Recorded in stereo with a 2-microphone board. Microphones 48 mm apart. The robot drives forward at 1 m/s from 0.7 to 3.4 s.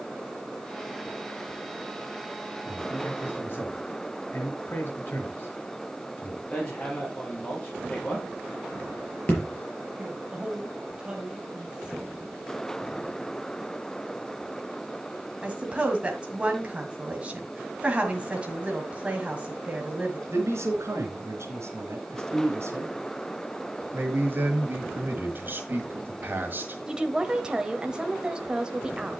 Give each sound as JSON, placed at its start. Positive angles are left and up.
{"t": 2.6, "sound": "a man speaking", "side_deg": 50, "distance_m": 5.0}
{"t": 6.5, "sound": "hammering", "side_deg": 25, "distance_m": 5.0}
{"t": 10.0, "sound": "a man speaking", "side_deg": -15, "distance_m": 2.0}
{"t": 15.4, "sound": "a woman speaking", "side_deg": -25, "distance_m": 1.9}
{"t": 20.3, "sound": "a man speaking", "side_deg": -70, "distance_m": 3.0}
{"t": 23.9, "sound": "a man speaking", "side_deg": -45, "distance_m": 1.9}
{"t": 26.9, "sound": "a woman speaking", "side_deg": -15, "distance_m": 1.1}